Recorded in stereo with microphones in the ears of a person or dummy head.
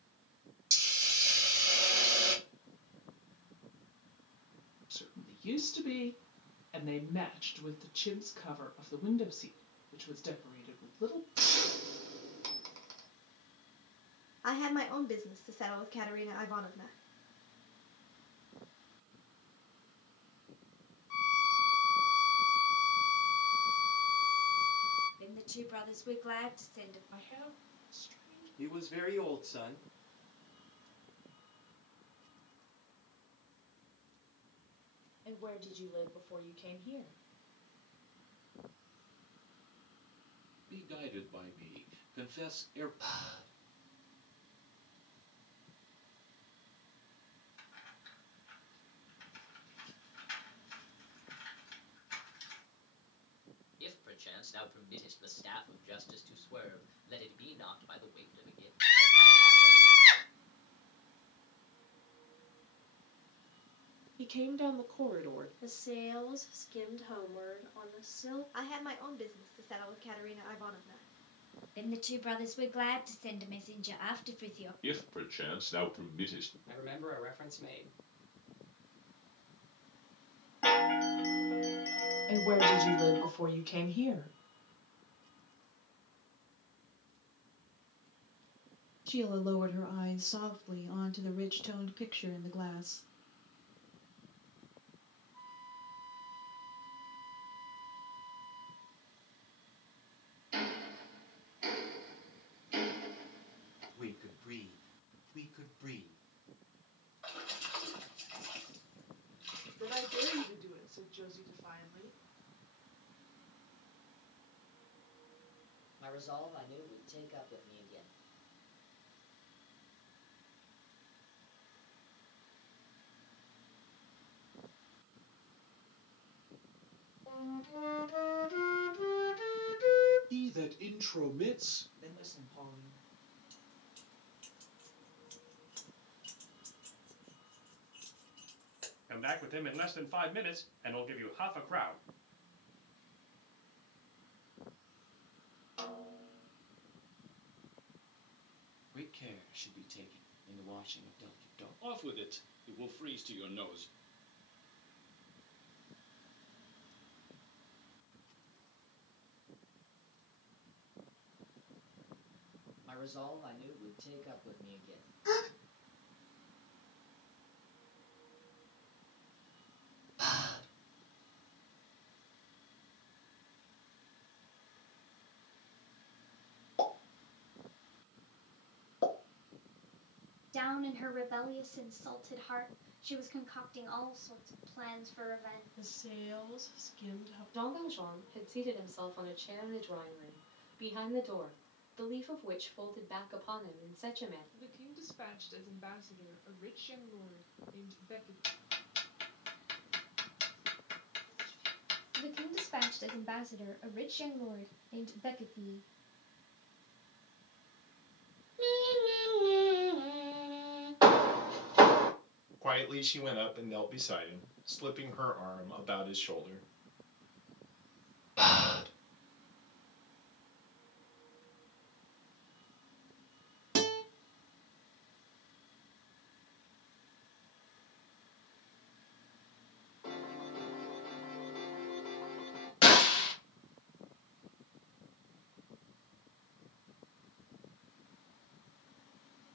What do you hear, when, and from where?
0.7 s a hiss: 20° right (ahead or behind), 0.9 m
4.9 s a woman speaking: 50° left (ahead or behind), 0.7 m
11.3 s a gunshot: 75° right (ahead or behind), 0.7 m
14.4 s a woman speaking: 85° left, 0.6 m
21.1 s a violin: 65° left (ahead or behind), 0.5 m
25.2 s a woman speaking: 70° left (ahead or behind), 1.0 m
27.1 s a woman speaking: 80° right, 0.9 m
28.6 s a man speaking: 55° left (ahead or behind), 0.8 m
35.2 s a woman speaking: 30° left (ahead or behind), 0.6 m
40.7 s a man speaking: 50° right (ahead or behind), 0.6 m
43.0 s breathing: 75° right (ahead or behind), 0.5 m
47.6 s keys jangling: 70° left (ahead or behind), 1.2 m
53.8 s a man speaking: 70° left (ahead or behind), 0.9 m
58.8 s a scream: 50° left (ahead or behind), 0.5 m
64.2 s a woman speaking: 70° right (ahead or behind), 0.6 m
65.6 s a woman speaking: 50° left (ahead or behind), 0.8 m
68.5 s a woman speaking: centre (ahead or behind), 0.7 m
71.8 s a woman speaking: 45° left (ahead or behind), 0.9 m
74.8 s a man speaking: 10° left (ahead or behind), 0.6 m
76.7 s a man speaking: 60° left (ahead or behind), 1.4 m
80.6 s a chime: 5° left (ahead or behind), 0.9 m
82.3 s a woman speaking: 85° left, 1.1 m
89.1 s a woman speaking: 15° left (ahead or behind), 0.8 m
95.3 s a flute: 20° left (ahead or behind), 0.9 m
100.5 s ticking: 50° right (ahead or behind), 0.8 m
104.0 s a man speaking: 60° left (ahead or behind), 1.3 m
107.2 s a splash: centre (ahead or behind), 1.4 m
109.8 s a woman speaking: 45° right (ahead or behind), 0.9 m
116.0 s a man speaking: 65° left (ahead or behind), 1.3 m
127.3 s a flute: 30° left (ahead or behind), 0.6 m
130.3 s a man speaking: 75° right (ahead or behind), 0.8 m
132.0 s a man speaking: 35° right (ahead or behind), 0.9 m
133.5 s keys jangling: 10° right (ahead or behind), 1.2 m
139.1 s a man speaking: 50° right (ahead or behind), 0.7 m
145.8 s a snare drum: 5° right (ahead or behind), 1.1 m
148.9 s a man speaking: 30° left (ahead or behind), 0.7 m
151.8 s a man speaking: 35° right (ahead or behind), 0.7 m
162.8 s a man speaking: 5° right (ahead or behind), 1.5 m
165.2 s a gasp: 90° left, 0.9 m
170.2 s breathing: 75° right (ahead or behind), 0.6 m
176.8 s a pop: 55° left (ahead or behind), 1.0 m
180.5 s a woman speaking: 65° right (ahead or behind), 0.9 m
185.8 s a woman speaking: 70° left (ahead or behind), 1.5 m
187.5 s a woman speaking: 20° right (ahead or behind), 1.1 m
194.5 s a woman speaking: 15° left (ahead or behind), 1.0 m
198.4 s ticking: 30° left (ahead or behind), 1.0 m
202.2 s a woman speaking: centre (ahead or behind), 0.6 m
208.6 s singing: 35° right (ahead or behind), 0.9 m
211.0 s hammering: 20° right (ahead or behind), 0.8 m
212.6 s a man speaking: 5° right (ahead or behind), 1.4 m
218.4 s breathing: 10° left (ahead or behind), 0.6 m
223.8 s a guitar: 85° right, 0.6 m
230.0 s a piano: 35° left (ahead or behind), 0.8 m
232.8 s a gunshot: 25° left (ahead or behind), 0.7 m